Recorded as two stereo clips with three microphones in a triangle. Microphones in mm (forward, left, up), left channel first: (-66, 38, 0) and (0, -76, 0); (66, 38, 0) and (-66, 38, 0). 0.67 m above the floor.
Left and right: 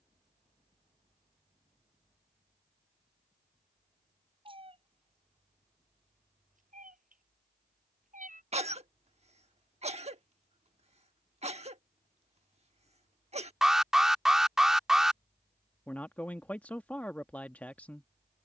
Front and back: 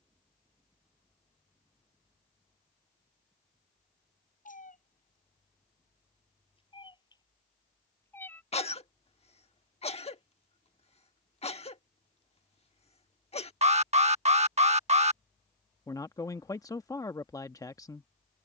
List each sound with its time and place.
4.5 s a cat meowing: 10° right; by 8.4 s 75° right
8.5 s a cough: 30° right
13.6 s an alarm: 145° right
15.9 s a man speaking: 50° left